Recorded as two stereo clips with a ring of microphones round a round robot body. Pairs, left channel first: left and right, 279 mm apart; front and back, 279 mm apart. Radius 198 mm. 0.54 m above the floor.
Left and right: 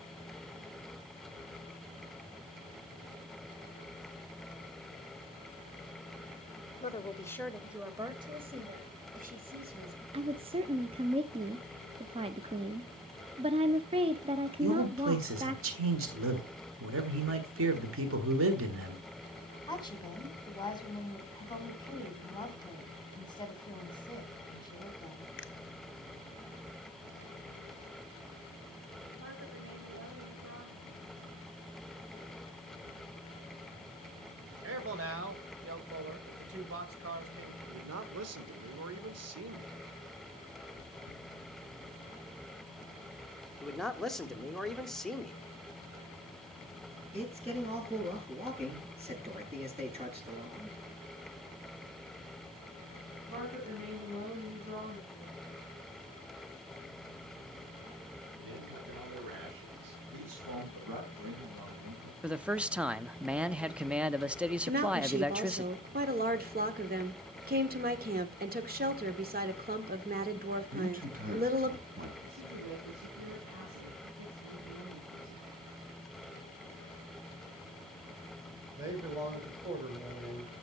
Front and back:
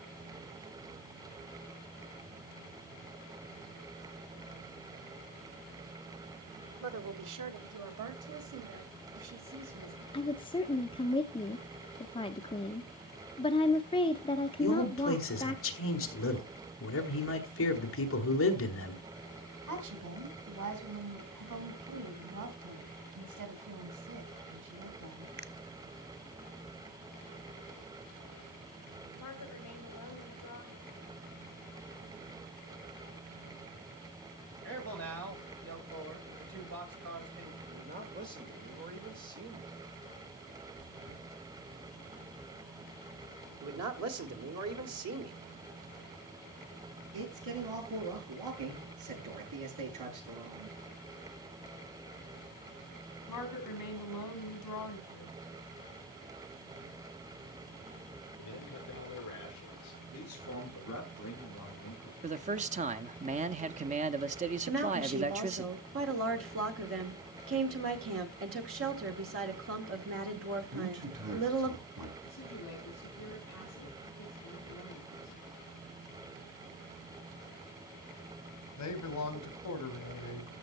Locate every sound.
6.8 s a woman speaking: 155° left, 1.5 m; by 10.0 s 145° right, 3.5 m
10.1 s a woman speaking: 50° right, 0.6 m
14.6 s a man speaking: 45° right, 1.6 m
19.7 s a woman speaking: 165° left, 4 m
25.4 s a finger snap: 130° left, 1.3 m
29.2 s a woman speaking: 30° right, 2.5 m
34.6 s a man speaking: 130° right, 2.5 m
37.7 s a man speaking: 115° right, 1.6 m
40.8 s chewing: 55° right, 6 m
43.6 s a man speaking: straight behind, 1.9 m
47.1 s a man speaking: 160° right, 7 m
53.3 s a woman speaking: 20° right, 4 m
58.4 s a man speaking: 50° right, 7 m
60.1 s a man speaking: 60° right, 5.5 m
62.2 s a man speaking: 170° right, 0.6 m
64.7 s a woman speaking: 145° right, 2.0 m
70.7 s a man speaking: 150° right, 4.5 m
72.2 s a woman speaking: 55° right, 5 m
78.8 s a man speaking: 10° right, 1.9 m